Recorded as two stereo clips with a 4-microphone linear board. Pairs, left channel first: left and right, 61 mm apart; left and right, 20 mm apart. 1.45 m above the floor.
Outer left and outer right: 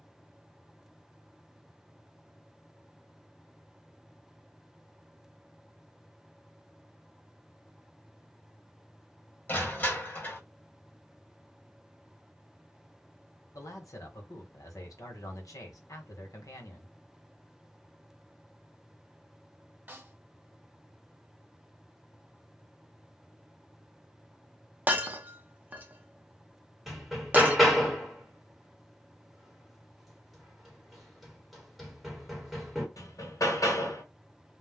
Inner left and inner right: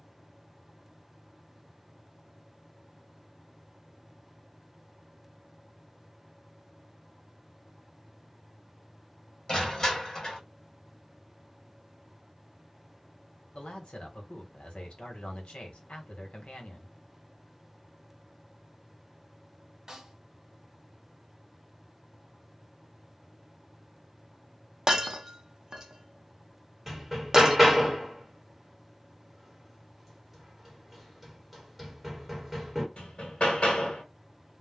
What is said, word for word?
The lad set up a hoof as they started on the chase after their companion.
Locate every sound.
9.5 s crushing: 35° left (ahead or behind), 1.5 m
13.6 s a man speaking: 85° left, 1.3 m
19.9 s a snare drum: 35° right (ahead or behind), 0.9 m
24.9 s breaking glass: 30° right (ahead or behind), 0.7 m
26.9 s hammering: centre (ahead or behind), 1.2 m
33.0 s hammering: 85° left, 1.4 m